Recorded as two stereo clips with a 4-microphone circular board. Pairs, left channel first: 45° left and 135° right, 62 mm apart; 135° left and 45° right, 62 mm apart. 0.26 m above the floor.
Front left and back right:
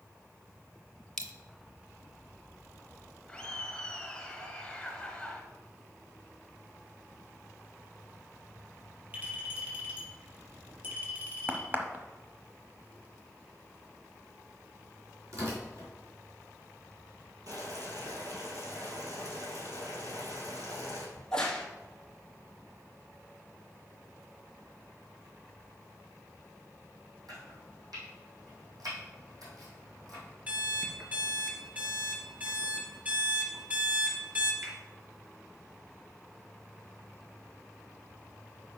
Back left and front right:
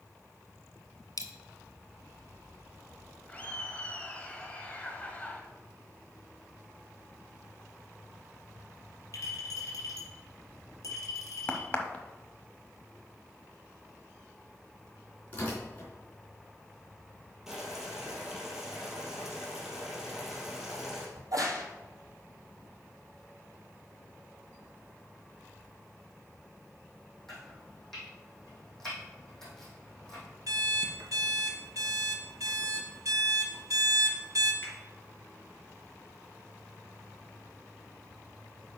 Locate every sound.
1.2 s a dropped coin: 130° left, 0.9 m
3.3 s laughter: 105° left, 1.6 m
9.1 s a clink: 165° left, 4 m
11.5 s a crack: 165° right, 1.0 m
15.3 s tearing paper: 160° right, 3.5 m
17.5 s boiling: 125° right, 2.5 m
21.2 s a crack: 30° right, 1.4 m
27.3 s chopping: 140° right, 3.5 m
30.5 s an alarm clock: 70° right, 1.9 m
34.6 s a finger snap: 170° right, 4 m